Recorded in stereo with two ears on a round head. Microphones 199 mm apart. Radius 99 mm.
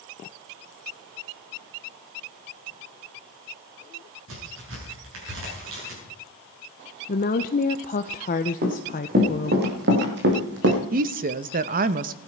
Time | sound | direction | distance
4.3 | a crack | 65° right (ahead or behind) | 8 m
7.1 | a woman speaking | 40° left (ahead or behind) | 0.7 m
8.6 | running footsteps | 40° right (ahead or behind) | 3.5 m
10.9 | a woman speaking | 40° right (ahead or behind) | 0.8 m